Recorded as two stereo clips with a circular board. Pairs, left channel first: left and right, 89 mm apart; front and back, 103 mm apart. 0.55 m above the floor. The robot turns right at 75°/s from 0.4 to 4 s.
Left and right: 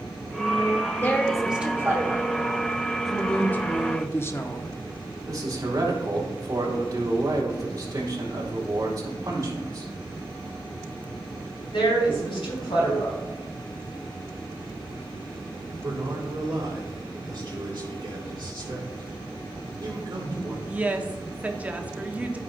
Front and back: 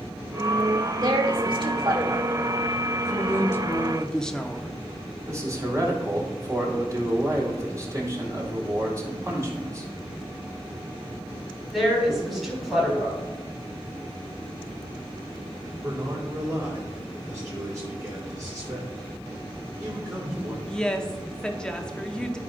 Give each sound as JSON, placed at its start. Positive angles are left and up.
{"t": 1.0, "sound": "a woman speaking", "azimuth_deg": 150, "distance_m": 1.7}
{"t": 3.0, "sound": "a man speaking", "azimuth_deg": 5, "distance_m": 0.7}
{"t": 5.3, "sound": "a man speaking", "azimuth_deg": -130, "distance_m": 2.0}
{"t": 11.7, "sound": "a woman speaking", "azimuth_deg": 90, "distance_m": 4.0}
{"t": 15.7, "sound": "a man speaking", "azimuth_deg": -125, "distance_m": 2.5}
{"t": 20.7, "sound": "a woman speaking", "azimuth_deg": -65, "distance_m": 0.7}